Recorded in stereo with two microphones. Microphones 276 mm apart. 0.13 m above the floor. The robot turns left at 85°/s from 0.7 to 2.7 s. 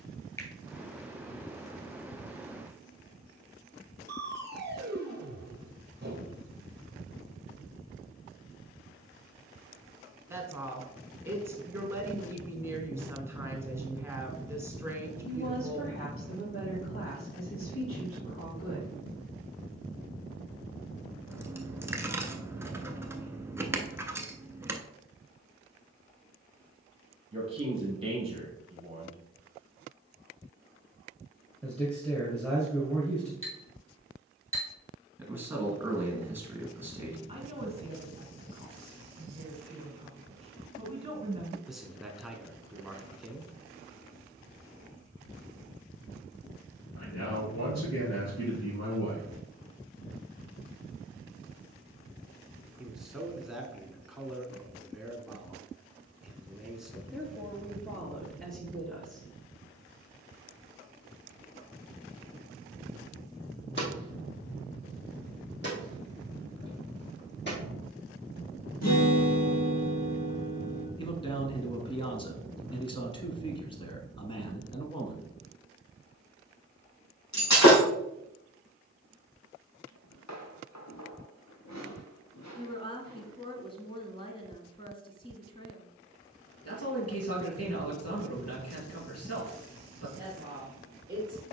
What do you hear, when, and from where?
0.4 s a finger snap: 10° left (ahead or behind), 1.5 m
4.1 s crushing: 40° right (ahead or behind), 1.3 m
10.3 s a woman speaking: 10° right (ahead or behind), 1.3 m
15.2 s a woman speaking: 50° left (ahead or behind), 3.5 m
21.3 s a dropped coin: 10° right (ahead or behind), 0.7 m
27.3 s a man speaking: 20° right (ahead or behind), 3.5 m
31.6 s a man speaking: 5° left (ahead or behind), 1.8 m
33.4 s a clink: 45° left (ahead or behind), 3 m
35.2 s a man speaking: 10° right (ahead or behind), 1.9 m
37.3 s a woman speaking: 20° right (ahead or behind), 1.6 m
41.7 s a man speaking: centre (ahead or behind), 1.1 m
47.0 s a man speaking: 70° left (ahead or behind), 3 m
52.8 s a man speaking: centre (ahead or behind), 1.1 m
57.1 s a woman speaking: centre (ahead or behind), 3 m
63.8 s hammering: 40° left (ahead or behind), 2.5 m
68.8 s a guitar: 65° left (ahead or behind), 3 m
71.0 s a man speaking: 20° left (ahead or behind), 1.1 m
77.3 s breaking glass: 75° left (ahead or behind), 3.5 m
79.9 s footsteps: 75° left (ahead or behind), 1.2 m
82.6 s a woman speaking: 20° left (ahead or behind), 1.2 m
86.7 s a man speaking: 60° left (ahead or behind), 3 m
90.2 s a woman speaking: 15° right (ahead or behind), 2.5 m